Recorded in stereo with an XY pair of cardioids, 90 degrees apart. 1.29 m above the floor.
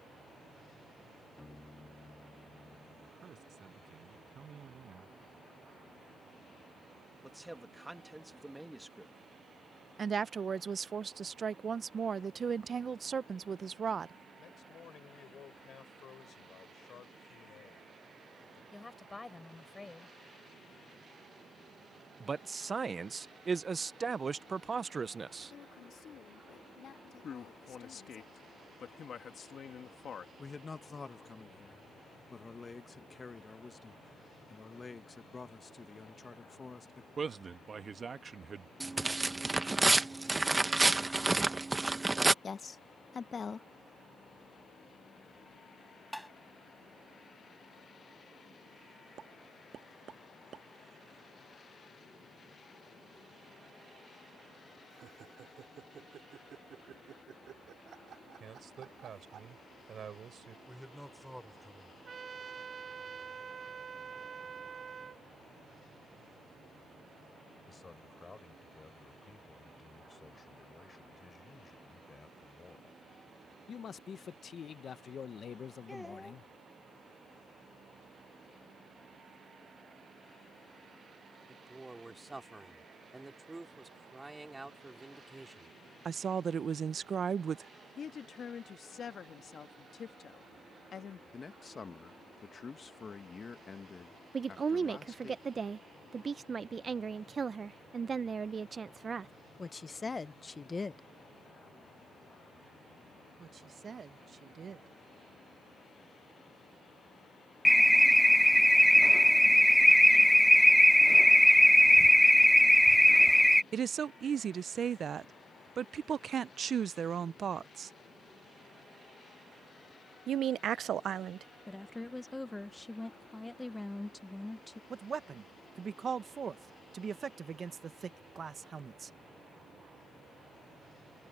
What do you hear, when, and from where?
1.4 s a piano: 20° left
3.2 s a man speaking: 55° right
7.2 s a man speaking: 10° right
10.0 s a woman speaking: 45° right
14.4 s a man speaking: 65° left
18.7 s a woman speaking: 25° left
22.2 s a man speaking: 40° right
25.5 s a woman speaking: 70° left
27.2 s a man speaking: 60° left
30.4 s a man speaking: 35° left
37.2 s a man speaking: 40° right
38.8 s tearing paper: 20° right
42.4 s a woman speaking: 45° left
46.1 s tapping: straight ahead
49.2 s a pop: 65° right
54.9 s laughter: 65° right
58.4 s a man speaking: 55° right
60.7 s a man speaking: straight ahead
62.0 s a trumpet: 45° right
67.7 s a man speaking: 30° left
73.7 s a man speaking: 55° left
75.9 s a child speaking: 10° left
81.5 s a man speaking: 20° right
86.0 s a woman speaking: 50° right
88.0 s a woman speaking: 60° left
91.3 s a man speaking: 40° left
94.3 s a woman speaking: 40° right
99.6 s a woman speaking: 35° left
103.4 s a woman speaking: 50° right
107.7 s an alarm: 5° left
113.7 s a woman speaking: 55° right
120.3 s a woman speaking: 65° right
121.7 s a woman speaking: 15° left
124.9 s a man speaking: 50° right